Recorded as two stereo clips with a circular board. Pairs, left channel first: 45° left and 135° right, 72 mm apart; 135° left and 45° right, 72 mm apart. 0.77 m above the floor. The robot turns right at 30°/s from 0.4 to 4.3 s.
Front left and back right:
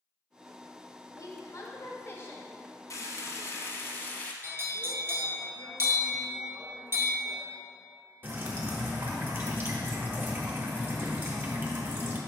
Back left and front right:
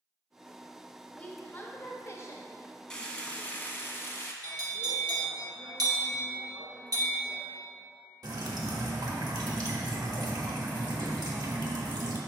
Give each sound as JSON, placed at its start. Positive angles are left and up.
{"t": 1.2, "sound": "a woman speaking", "azimuth_deg": 65, "distance_m": 0.9}
{"t": 2.9, "sound": "frying", "azimuth_deg": 60, "distance_m": 0.9}
{"t": 4.4, "sound": "a bell", "azimuth_deg": -80, "distance_m": 0.7}
{"t": 8.2, "sound": "dripping", "azimuth_deg": -70, "distance_m": 0.9}